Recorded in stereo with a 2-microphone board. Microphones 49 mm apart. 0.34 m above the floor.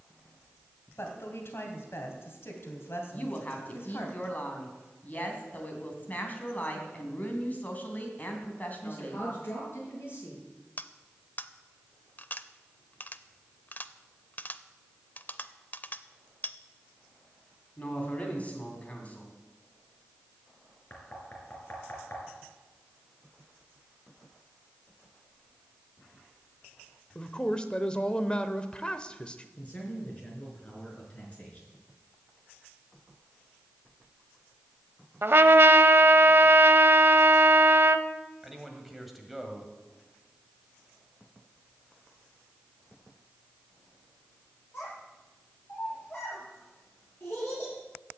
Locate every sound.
1.0 s a woman speaking: 55° left (ahead or behind), 2.5 m
3.1 s a woman speaking: 35° left (ahead or behind), 3 m
8.8 s a woman speaking: 45° left (ahead or behind), 5.5 m
10.8 s cutlery clinking: 40° left (ahead or behind), 0.5 m
17.8 s a man speaking: 30° left (ahead or behind), 3 m
20.9 s knocking: 40° left (ahead or behind), 3.5 m
27.1 s a man speaking: 20° left (ahead or behind), 0.8 m
29.6 s a man speaking: 25° left (ahead or behind), 4.5 m
35.2 s a trumpet: 55° right (ahead or behind), 0.6 m
38.4 s a man speaking: centre (ahead or behind), 1.9 m
44.7 s a child speaking: 40° left (ahead or behind), 7.5 m